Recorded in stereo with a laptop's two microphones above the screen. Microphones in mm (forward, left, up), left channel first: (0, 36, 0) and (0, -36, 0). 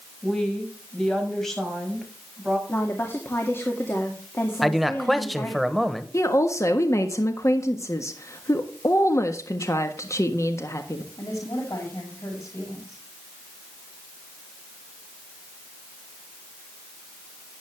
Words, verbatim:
We, the undersigned, brought... Line a buttered pie dish with the dough, then... I do not question for a moment. Here also we made some acquaintances who almost contrived to cheat me into happiness. And it's mortifying him to hurt his feelings.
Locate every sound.
0.2 s a woman speaking: 5° left (ahead or behind), 5.5 m
2.7 s a woman speaking: 35° left (ahead or behind), 2.5 m
4.6 s a man speaking: centre (ahead or behind), 0.9 m
6.1 s a woman speaking: 45° left (ahead or behind), 1.4 m
11.2 s a woman speaking: 55° left (ahead or behind), 5.5 m